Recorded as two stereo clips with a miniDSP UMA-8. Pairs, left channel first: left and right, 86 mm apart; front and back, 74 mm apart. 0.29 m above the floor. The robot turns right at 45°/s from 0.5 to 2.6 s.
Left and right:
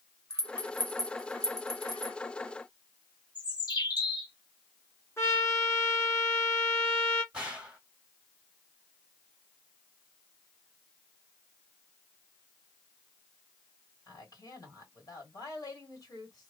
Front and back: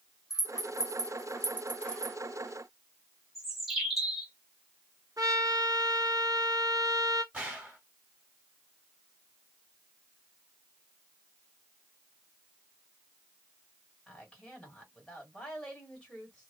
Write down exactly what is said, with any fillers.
I cannot, without violating the truths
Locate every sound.
0.3 s a rattle: 10° left, 1.3 m; by 2.2 s 85° left, 1.3 m
3.4 s a bird: 90° left, 1.5 m
5.2 s a trumpet: 150° left, 0.8 m
7.3 s a gunshot: 145° right, 1.4 m
14.1 s a woman speaking: 70° left, 1.9 m